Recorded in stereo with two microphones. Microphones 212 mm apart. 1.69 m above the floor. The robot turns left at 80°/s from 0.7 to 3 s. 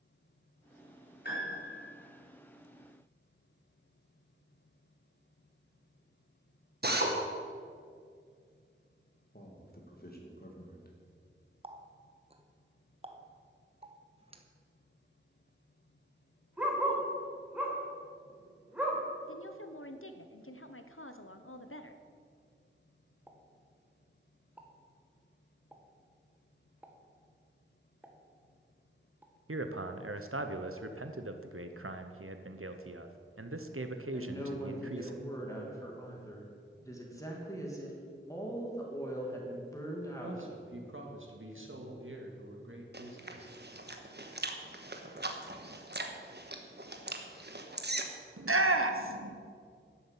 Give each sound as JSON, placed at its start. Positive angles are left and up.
{"t": 1.2, "sound": "a piano", "azimuth_deg": 130, "distance_m": 5.5}
{"t": 6.8, "sound": "a drill", "side_deg": -50, "distance_m": 1.7}
{"t": 9.3, "sound": "a man speaking", "side_deg": 45, "distance_m": 2.0}
{"t": 11.6, "sound": "a running tap", "side_deg": -30, "distance_m": 0.9}
{"t": 16.6, "sound": "a dog barking", "side_deg": -5, "distance_m": 2.5}
{"t": 19.3, "sound": "a woman speaking", "side_deg": 75, "distance_m": 0.9}
{"t": 23.3, "sound": "a pop", "side_deg": -10, "distance_m": 1.4}
{"t": 29.5, "sound": "a man speaking", "side_deg": -90, "distance_m": 0.9}
{"t": 34.1, "sound": "a woman speaking", "side_deg": 15, "distance_m": 1.9}
{"t": 40.2, "sound": "a man speaking", "side_deg": -70, "distance_m": 2.0}
{"t": 42.9, "sound": "chewing", "side_deg": -50, "distance_m": 1.1}
{"t": 48.4, "sound": "a shout", "side_deg": -85, "distance_m": 1.2}